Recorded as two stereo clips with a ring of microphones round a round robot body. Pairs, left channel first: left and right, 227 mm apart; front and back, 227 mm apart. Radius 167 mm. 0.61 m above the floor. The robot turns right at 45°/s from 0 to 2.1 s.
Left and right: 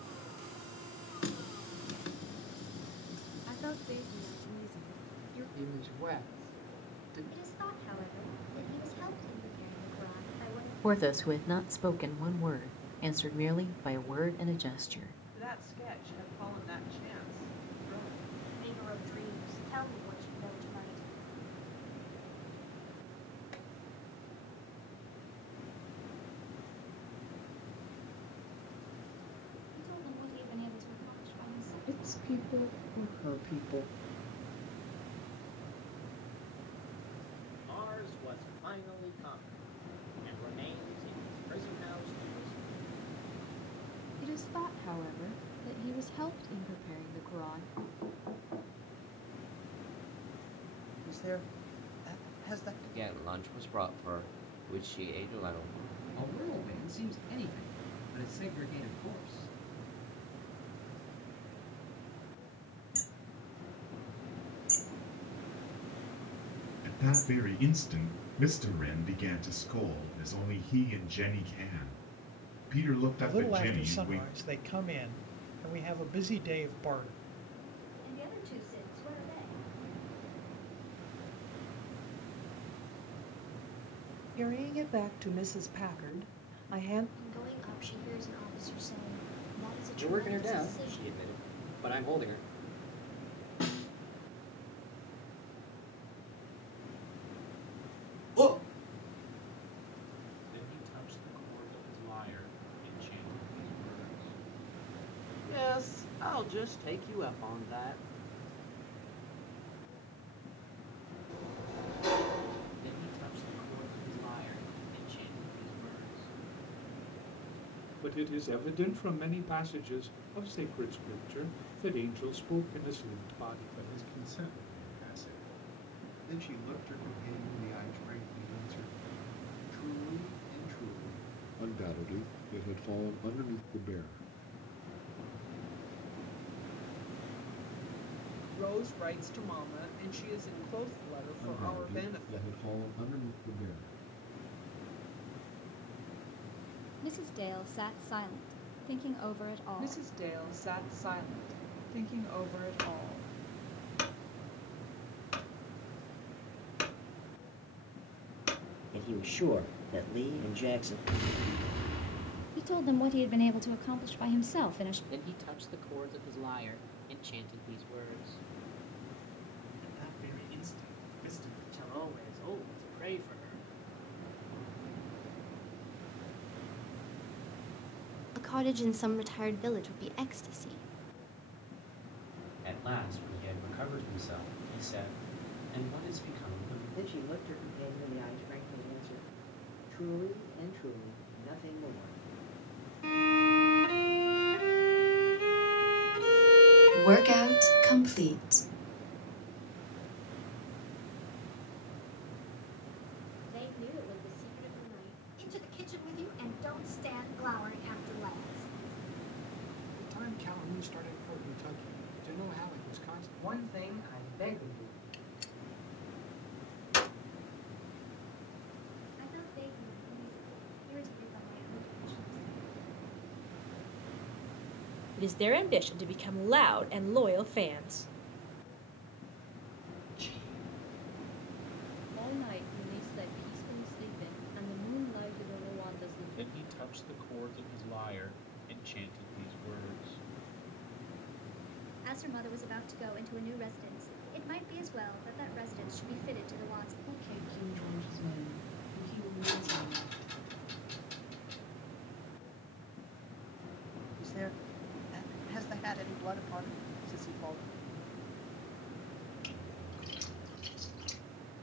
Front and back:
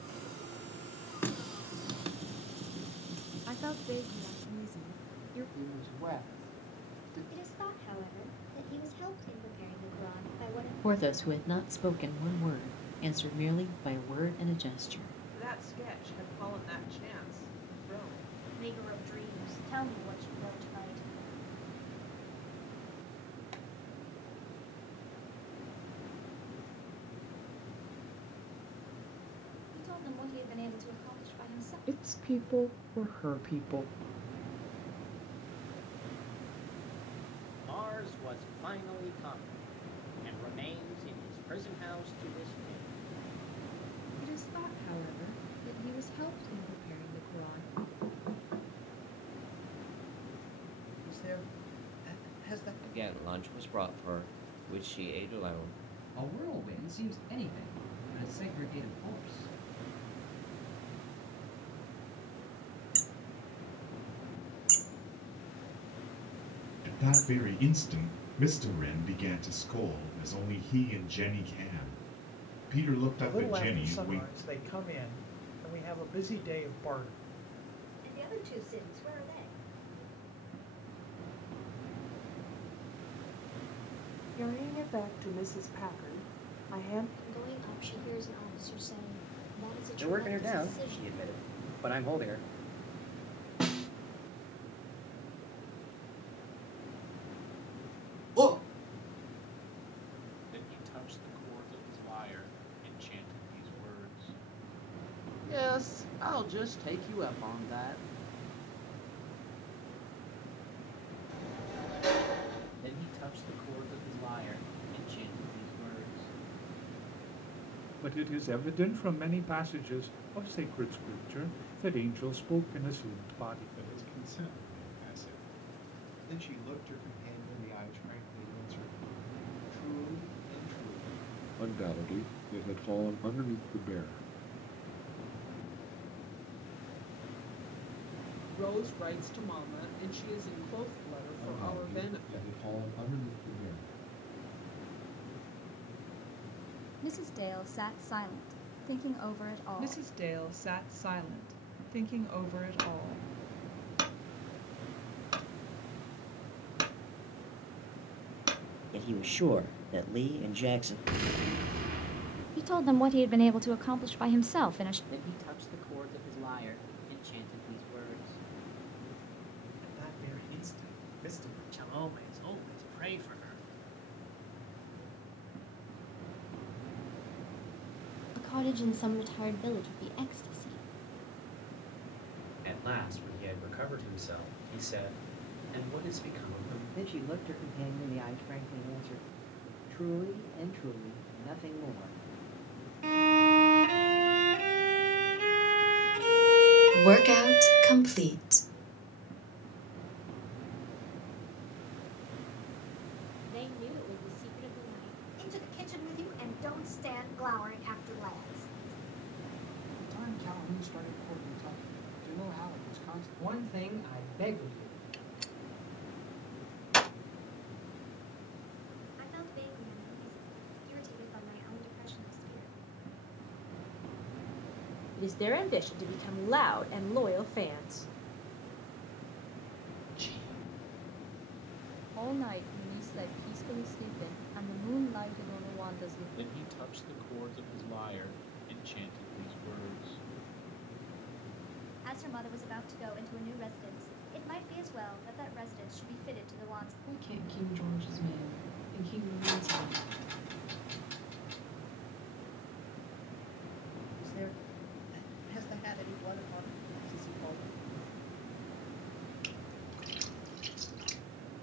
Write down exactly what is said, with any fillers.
I felt vaguely uneasy. Your image was that It is thought, however, that he was helped in preparing the Quran by one of Porthos, who had not spoken one word, answered merely by a word and a gesture. That sketch had fallen that chance. Rome. Maker of dreams, tell me what you know tonight. He told them what he had been able to accomplish by himself. Its people or her people. Mars was finally conquered and remains in his prison house to this day. It is thought, however, that he was helped in preparing the Quran. Is there... has that... Again, lunch was brought for her, which she ate alone. A whirlwind seems anything but a segregated force. At that very instant, Mister Wren began to scold as only he and Jenny can. Peter looked up at Jenny and winked. They come in, and we have a busy day of barter. And the other two students, where are they? Carrying it back to Missus Packard, I hand... In going up, she hears an officer say, "That is a They're working her down," decision. She admitted, "but I'm holding her." Look! Then he touched the cords of his lyre and chanted these words. Yes, I'll just take you up on that. Then he touched the cords of his lyre and chanted these words. But it is evident from many passages of sacred scripture that angels spoke in assumed body. But his consent remained passive. Then she looked her companion in the eyes frankly and answered, "Truly and truly." Undoubtedly, it had fallen underneath the bear. Rose writes to Mama, and she is enclosed the letter for our benefit. It had fallen underneath the bear. Missus Dale sat silent, thinking over it all. Missus Dale sat silent, thinking over it all. Yet he was sure that Lee and Jackson... He told them what he had been able to accomplish by himself in a... Sh- then he touched the cords of his lyre and chanted these words. At that very instant, Mister Wren shall always, always pray for her. A cottage in some retired village would be ecstasy. At last, when he had recovered himself, he said, "And what has become of them?" Then she looked her companion in the eyes frankly and answered, "Truly and truly, nothing more." Workout complete. They knew it was the secret of the night. Into the kitchen with you, and don't stand glowering after lads. At the time Calhoun started for Kentucky, General Halleck was constant. One thing I beg of you. I felt vaguely uneasy, irritated by my own depression of spirit. It is their ambition to become loud and loyal fans. All night Eunice lay peacefully sleeping, and the moon lighted on Owanda's... Then he touched the cords of his lyre and chanted these words. As her mother was about to go into a new residence, it might be as well that that residence should be fitted to the wants... Why can't King George's men and King Louis's men... Is there... has the hat any blood upon it? Sissy faltered.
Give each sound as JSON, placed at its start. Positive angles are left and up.
{"t": 1.2, "sound": "a running tap", "azimuth_deg": 80, "distance_m": 0.8}
{"t": 3.5, "sound": "a woman speaking", "azimuth_deg": 105, "distance_m": 1.0}
{"t": 5.5, "sound": "a woman speaking", "azimuth_deg": -110, "distance_m": 0.7}
{"t": 7.3, "sound": "a woman speaking", "azimuth_deg": 60, "distance_m": 1.7}
{"t": 10.8, "sound": "a woman speaking", "azimuth_deg": 20, "distance_m": 0.6}
{"t": 15.3, "sound": "a woman speaking", "azimuth_deg": 90, "distance_m": 2.5}
{"t": 18.6, "sound": "a woman speaking", "azimuth_deg": 90, "distance_m": 4.5}
{"t": 23.5, "sound": "tapping", "azimuth_deg": 120, "distance_m": 1.6}
{"t": 29.7, "sound": "a woman speaking", "azimuth_deg": 140, "distance_m": 2.0}
{"t": 31.9, "sound": "a woman speaking", "azimuth_deg": 95, "distance_m": 0.6}
{"t": 37.6, "sound": "a man speaking", "azimuth_deg": 85, "distance_m": 1.5}
{"t": 44.2, "sound": "a woman speaking", "azimuth_deg": 25, "distance_m": 1.1}
{"t": 47.8, "sound": "knocking", "azimuth_deg": 155, "distance_m": 2.5}
{"t": 51.1, "sound": "a man speaking", "azimuth_deg": 20, "distance_m": 0.9}
{"t": 52.8, "sound": "a man speaking", "azimuth_deg": -145, "distance_m": 0.6}
{"t": 56.1, "sound": "a man speaking", "azimuth_deg": 60, "distance_m": 4.5}
{"t": 63.0, "sound": "hammering", "azimuth_deg": 165, "distance_m": 1.3}
{"t": 66.8, "sound": "a man speaking", "azimuth_deg": 60, "distance_m": 3.5}
{"t": 73.2, "sound": "a man speaking", "azimuth_deg": -70, "distance_m": 0.8}
{"t": 78.0, "sound": "a woman speaking", "azimuth_deg": 135, "distance_m": 2.5}
{"t": 84.4, "sound": "a woman speaking", "azimuth_deg": -75, "distance_m": 0.7}
{"t": 87.2, "sound": "a woman speaking", "azimuth_deg": 70, "distance_m": 2.0}
{"t": 90.0, "sound": "a man speaking", "azimuth_deg": 115, "distance_m": 1.2}
{"t": 93.6, "sound": "a snare drum", "azimuth_deg": 95, "distance_m": 1.0}
{"t": 98.4, "sound": "a shout", "azimuth_deg": 110, "distance_m": 1.8}
{"t": 100.5, "sound": "a man speaking", "azimuth_deg": 90, "distance_m": 3.0}
{"t": 105.5, "sound": "a woman speaking", "azimuth_deg": 145, "distance_m": 0.9}
{"t": 111.3, "sound": "a sliding door", "azimuth_deg": 90, "distance_m": 4.0}
{"t": 112.8, "sound": "a man speaking", "azimuth_deg": 105, "distance_m": 3.5}
{"t": 118.0, "sound": "a man speaking", "azimuth_deg": 110, "distance_m": 1.1}
{"t": 123.8, "sound": "a man speaking", "azimuth_deg": 55, "distance_m": 2.5}
{"t": 126.3, "sound": "a man speaking", "azimuth_deg": 55, "distance_m": 1.9}
{"t": 131.6, "sound": "a man speaking", "azimuth_deg": 80, "distance_m": 0.8}
{"t": 138.5, "sound": "a woman speaking", "azimuth_deg": 60, "distance_m": 1.3}
{"t": 141.4, "sound": "a man speaking", "azimuth_deg": 65, "distance_m": 4.5}
{"t": 147.0, "sound": "a woman speaking", "azimuth_deg": 50, "distance_m": 0.6}
{"t": 149.8, "sound": "a woman speaking", "azimuth_deg": -155, "distance_m": 0.6}
{"t": 152.8, "sound": "a clunk", "azimuth_deg": 110, "distance_m": 1.7}
{"t": 158.9, "sound": "a man speaking", "azimuth_deg": 130, "distance_m": 0.8}
{"t": 161.1, "sound": "an explosion", "azimuth_deg": 135, "distance_m": 1.5}
{"t": 162.6, "sound": "a woman speaking", "azimuth_deg": 95, "distance_m": 0.6}
{"t": 165.1, "sound": "a man speaking", "azimuth_deg": -115, "distance_m": 0.5}
{"t": 169.8, "sound": "a man speaking", "azimuth_deg": 105, "distance_m": 3.0}
{"t": 171.7, "sound": "a man speaking", "azimuth_deg": 170, "distance_m": 1.2}
{"t": 178.3, "sound": "a woman speaking", "azimuth_deg": 0, "distance_m": 0.6}
{"t": 182.6, "sound": "a man speaking", "azimuth_deg": 135, "distance_m": 3.0}
{"t": 186.9, "sound": "a man speaking", "azimuth_deg": 100, "distance_m": 1.1}
{"t": 193.0, "sound": "a violin", "azimuth_deg": 125, "distance_m": 1.0}
{"t": 196.9, "sound": "a woman speaking", "azimuth_deg": 90, "distance_m": 2.5}
{"t": 203.5, "sound": "a woman speaking", "azimuth_deg": 120, "distance_m": 2.5}
{"t": 205.4, "sound": "a woman speaking", "azimuth_deg": 80, "distance_m": 4.5}
{"t": 209.9, "sound": "a man speaking", "azimuth_deg": -115, "distance_m": 0.7}
{"t": 213.4, "sound": "a man speaking", "azimuth_deg": 120, "distance_m": 3.0}
{"t": 215.1, "sound": "a gunshot", "azimuth_deg": 85, "distance_m": 0.7}
{"t": 219.2, "sound": "a woman speaking", "azimuth_deg": 150, "distance_m": 2.0}
{"t": 225.2, "sound": "a woman speaking", "azimuth_deg": -60, "distance_m": 0.7}
{"t": 230.2, "sound": "whispering", "azimuth_deg": 145, "distance_m": 2.5}
{"t": 232.2, "sound": "a woman speaking", "azimuth_deg": 110, "distance_m": 0.8}
{"t": 236.4, "sound": "a man speaking", "azimuth_deg": 60, "distance_m": 1.4}
{"t": 242.0, "sound": "a woman speaking", "azimuth_deg": -95, "distance_m": 0.8}
{"t": 247.1, "sound": "a woman speaking", "azimuth_deg": 115, "distance_m": 3.0}
{"t": 249.4, "sound": "a rattle", "azimuth_deg": 100, "distance_m": 3.0}
{"t": 254.2, "sound": "a man speaking", "azimuth_deg": 5, "distance_m": 0.9}
{"t": 259.4, "sound": "a splash", "azimuth_deg": 125, "distance_m": 1.7}